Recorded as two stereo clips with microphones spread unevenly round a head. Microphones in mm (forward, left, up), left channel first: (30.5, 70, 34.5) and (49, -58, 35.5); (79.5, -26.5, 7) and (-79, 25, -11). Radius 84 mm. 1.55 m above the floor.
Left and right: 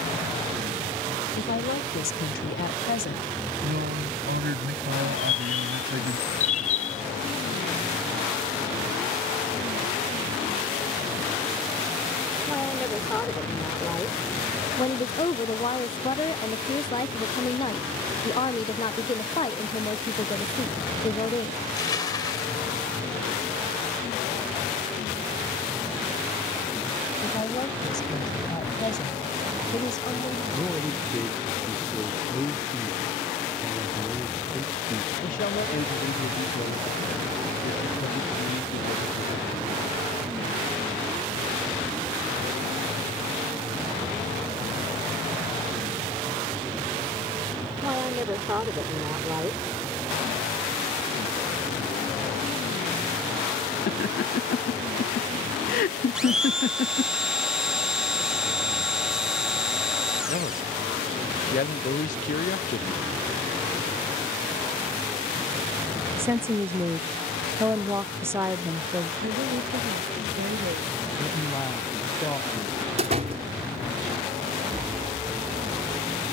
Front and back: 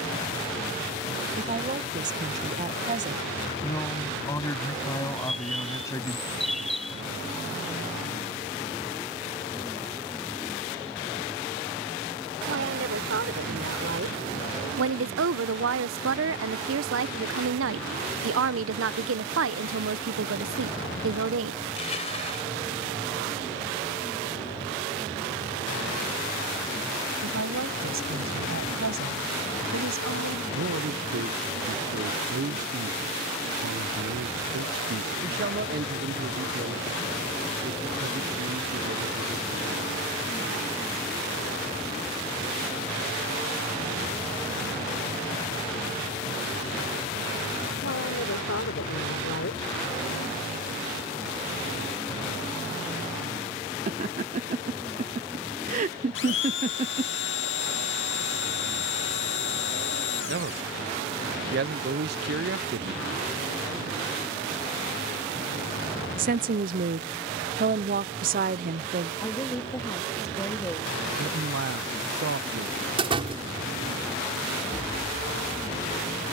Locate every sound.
1.4 s a woman speaking: 115° left
3.6 s a man speaking: 90° right
5.2 s a bird: 70° left
12.5 s a woman speaking: straight behind
14.8 s a woman speaking: 160° left
21.6 s crushing: 35° left
27.2 s a woman speaking: 165° left
30.5 s a man speaking: straight behind
35.2 s a man speaking: 130° left
47.8 s a woman speaking: 10° right
53.9 s laughter: 115° left
56.1 s a blender: 5° left
60.3 s a man speaking: 135° left
66.2 s a woman speaking: 155° right
69.2 s a woman speaking: 90° right
71.2 s a man speaking: 170° left
73.0 s a door slam: 135° right
74.7 s an explosion: 140° right